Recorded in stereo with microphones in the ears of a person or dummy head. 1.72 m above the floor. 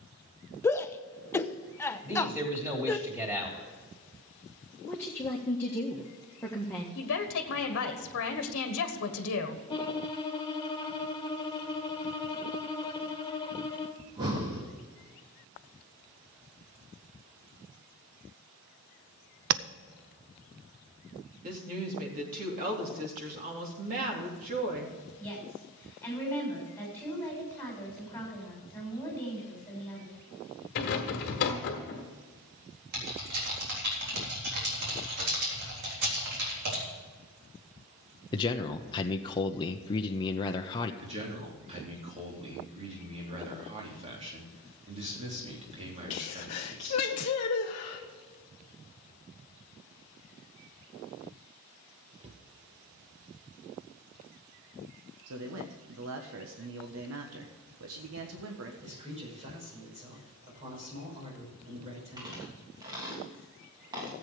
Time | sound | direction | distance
0.6 | a shout | 10° left (ahead or behind) | 0.8 m
2.0 | a man speaking | 15° right (ahead or behind) | 3.5 m
4.8 | a woman speaking | 10° left (ahead or behind) | 1.6 m
7.0 | a woman speaking | 65° left (ahead or behind) | 1.4 m
9.7 | a violin | 25° left (ahead or behind) | 1.3 m
14.0 | breathing | 20° right (ahead or behind) | 1.3 m
19.5 | tapping | 70° right (ahead or behind) | 0.7 m
21.4 | a woman speaking | 50° right (ahead or behind) | 3 m
25.2 | a woman speaking | 10° left (ahead or behind) | 6.5 m
30.8 | a rattle | 35° left (ahead or behind) | 1.6 m
32.9 | typing on a keyboard | 50° right (ahead or behind) | 3.5 m
38.3 | a man speaking | 20° left (ahead or behind) | 0.7 m
41.0 | a man speaking | 35° right (ahead or behind) | 3 m
46.1 | a sneeze | 25° left (ahead or behind) | 0.7 m
52.2 | a cupboard door | 35° right (ahead or behind) | 1.4 m
55.3 | a man speaking | 80° right | 1.3 m
58.8 | a man speaking | 35° right (ahead or behind) | 6 m
62.2 | chewing | 20° right (ahead or behind) | 3 m